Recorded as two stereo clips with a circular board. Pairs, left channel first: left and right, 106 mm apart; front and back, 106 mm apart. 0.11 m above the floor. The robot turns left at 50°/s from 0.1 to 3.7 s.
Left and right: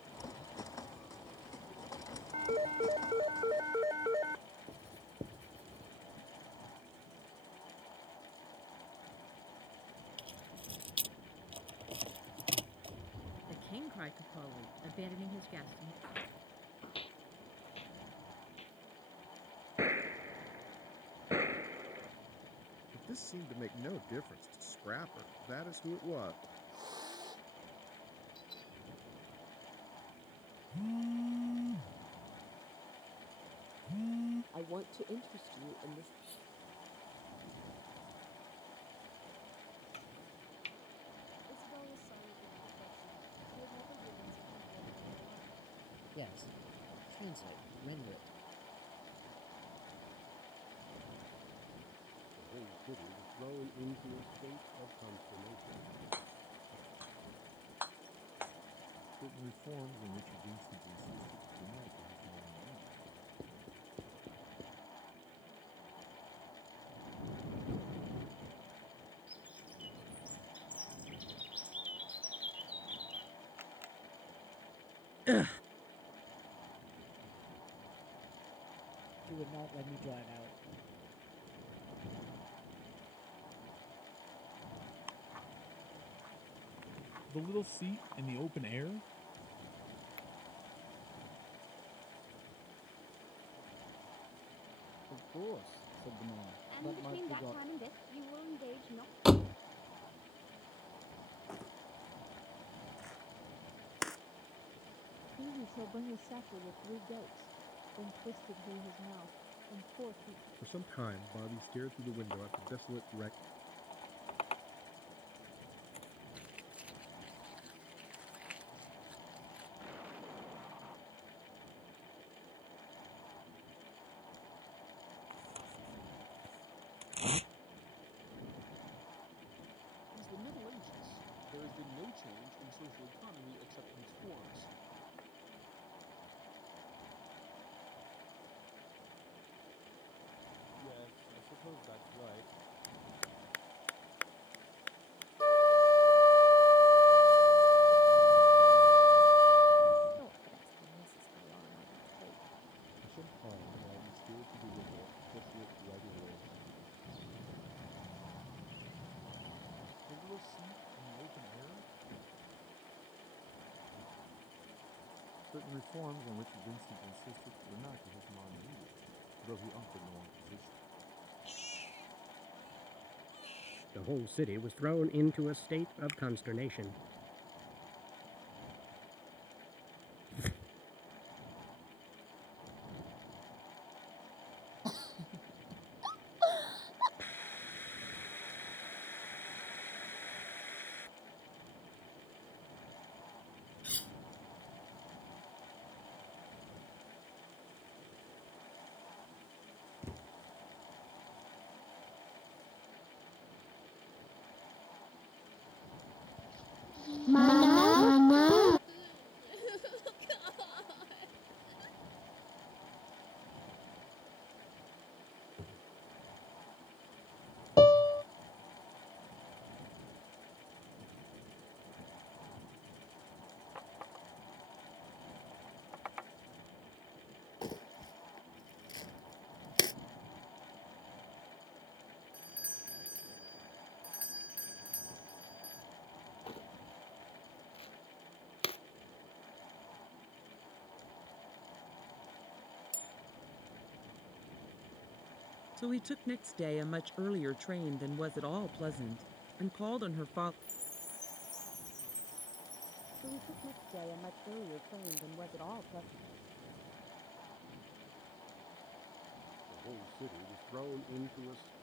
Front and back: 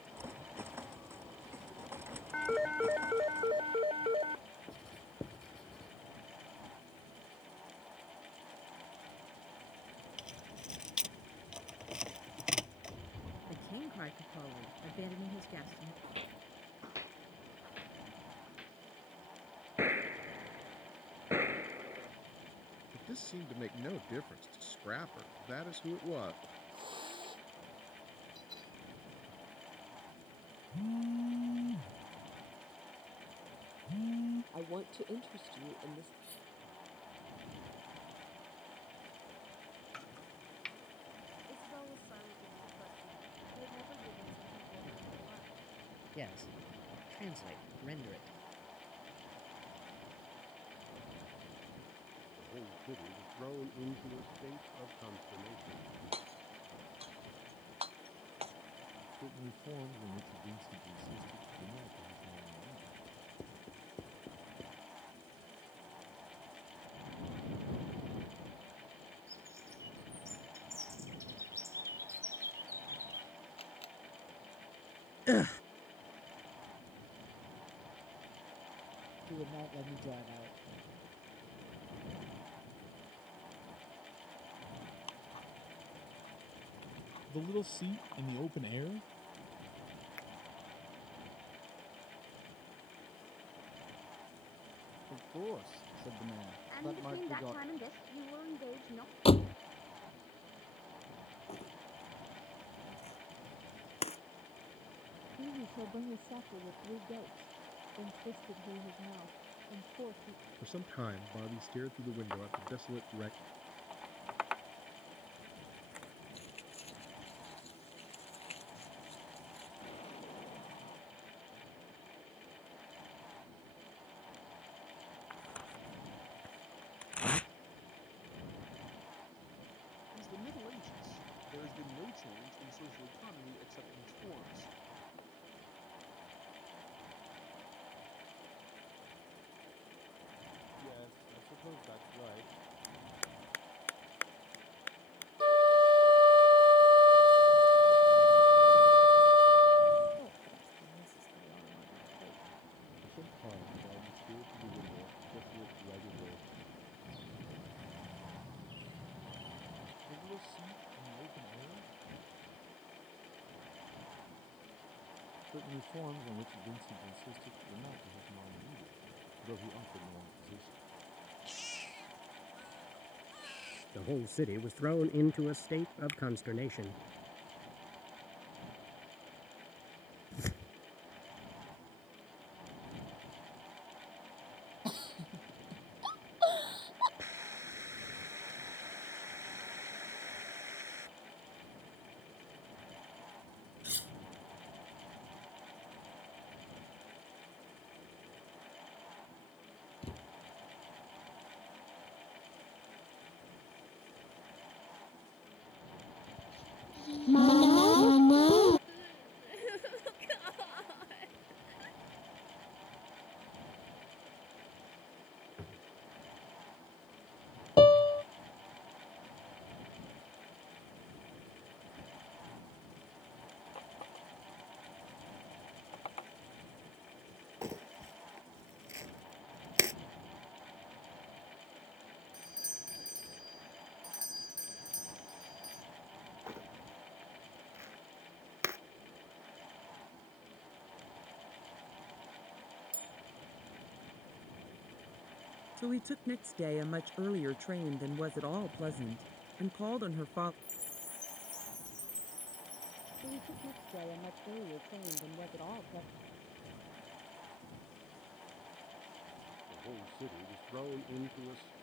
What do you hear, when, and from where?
2.3 s a phone ringing: 80° right; by 4.5 s 145° right
4.7 s writing: 85° right
10.2 s keys jangling: 100° right
13.5 s a woman speaking: 30° right
16.0 s footsteps: straight behind; by 18.8 s 100° left
19.8 s a gunshot: 130° right
22.9 s a man speaking: 70° left
26.4 s a hiss: 140° right
28.4 s a bell: 135° left
30.7 s a phone buzzing: straight ahead
34.5 s a woman speaking: 145° right
36.2 s cutlery clinking: 75° left
39.9 s chopping: 85° left
41.5 s a woman speaking: 75° left
46.1 s a man speaking: 80° left
52.4 s a man speaking: 85° right
56.1 s hammering: 160° right
59.2 s a man speaking: 150° right
63.0 s writing: 60° right
69.3 s a bird: 155° right
73.6 s a camera shutter: 20° right
75.3 s a gasp: 35° right
79.3 s a man speaking: 150° left
85.1 s ticking: 20° right
87.3 s a man speaking: 25° left
90.2 s a finger snap: 65° right
95.1 s a man speaking: 95° left
96.7 s a woman speaking: 60° left
99.2 s a door slam: 5° right
101.5 s crumpling: straight ahead
105.4 s a woman speaking: 145° right
110.6 s a man speaking: 125° left
112.3 s a running tap: 100° left
116.3 s keys jangling: 15° right
119.8 s an explosion: 15° right
125.3 s tearing paper: 80° right
130.1 s a man speaking: 50° right
135.2 s chopping: 25° left
140.8 s a man speaking: 45° left
142.8 s a clap: 40° left
145.4 s a flute: 145° left
150.2 s a woman speaking: 20° left
153.0 s a man speaking: 115° right
157.1 s a bird: 140° left
160.0 s a man speaking: 145° right
165.5 s a man speaking: 155° right
171.4 s a baby crying: 90° left
173.9 s a man speaking: 30° right
176.1 s a finger snap: 55° left
180.3 s tearing paper: 30° left
184.8 s a giggle: 145° right
187.2 s a hiss: 140° left
193.8 s cutlery clinking: 140° left
200.0 s a thud: 25° right
206.4 s a cupboard door: 10° left
208.9 s crying: 70° left
215.6 s a drawer: 105° right
217.8 s a piano: 40° left
223.8 s a running tap: 15° right
227.6 s crumpling: 125° left
232.3 s a doorbell: 165° right
236.5 s crumpling: 115° left
242.9 s a bell: 175° left
245.8 s a woman speaking: 165° right
250.6 s a chime: 45° left
253.2 s a woman speaking: 15° left
255.0 s crumpling: 20° right
259.7 s a man speaking: 140° right